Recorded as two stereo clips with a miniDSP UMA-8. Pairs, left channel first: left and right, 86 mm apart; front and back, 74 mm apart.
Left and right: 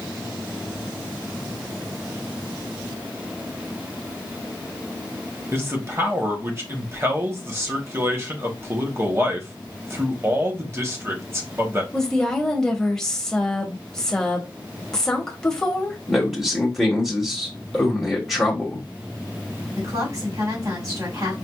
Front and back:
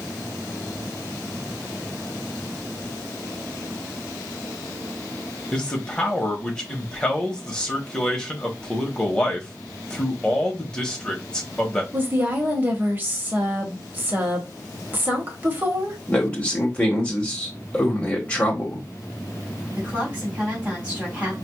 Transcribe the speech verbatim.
is the power which impels the circulation of political life through all the districts of that. Was the island ever sub, sub, sunk before? Noticing things is only a trouble. The clocks in Carantan struck half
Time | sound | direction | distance
5.5 | a man speaking | 65° right | 1.0 m
11.9 | a woman speaking | 165° left | 1.0 m
16.1 | a man speaking | 5° right | 1.1 m
19.8 | a woman speaking | 105° right | 2.5 m